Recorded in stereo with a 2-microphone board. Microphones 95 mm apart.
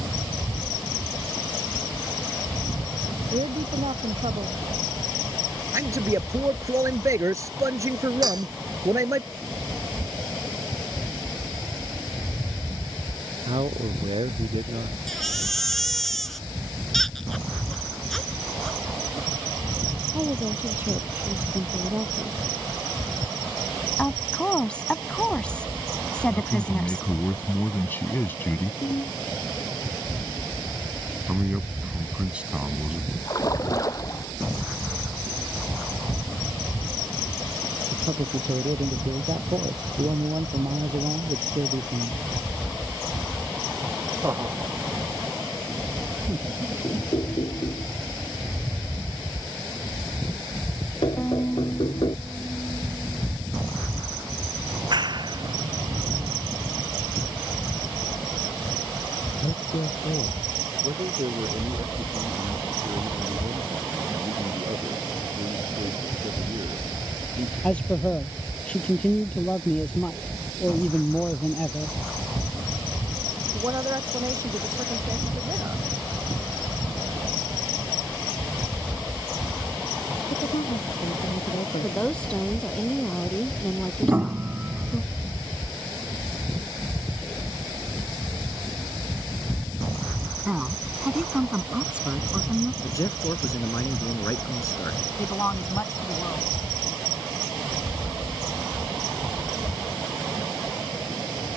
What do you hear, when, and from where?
3.3 s a woman speaking: 80° right
5.7 s a man speaking: 35° right (ahead or behind)
8.2 s cutlery clinking: 45° right (ahead or behind)
13.5 s a man speaking: 75° right (ahead or behind)
15.1 s a baby crying: 5° left (ahead or behind)
20.1 s a woman speaking: 20° right (ahead or behind)
24.0 s a woman speaking: 10° left (ahead or behind)
26.3 s a man speaking: 20° left (ahead or behind)
28.8 s a ringtone: 50° left (ahead or behind)
31.3 s a man speaking: 15° right (ahead or behind)
33.2 s a splash: 40° left (ahead or behind)
37.9 s a man speaking: 50° right (ahead or behind)
44.2 s laughter: 25° right (ahead or behind)
46.8 s knocking: 60° left (ahead or behind)
51.2 s a violin: 20° left (ahead or behind)
54.7 s a clap: 50° right (ahead or behind)
59.4 s a man speaking: 75° left (ahead or behind)
60.8 s a man speaking: 55° right (ahead or behind)
67.6 s a man speaking: 15° left (ahead or behind)
73.5 s a woman speaking: 35° right (ahead or behind)
80.3 s a woman speaking: 80° left
81.8 s a woman speaking: 10° left (ahead or behind)
84.0 s a piano: 20° right (ahead or behind)
90.5 s a woman speaking: 10° right (ahead or behind)
92.8 s a man speaking: 35° left (ahead or behind)
95.2 s a woman speaking: 25° left (ahead or behind)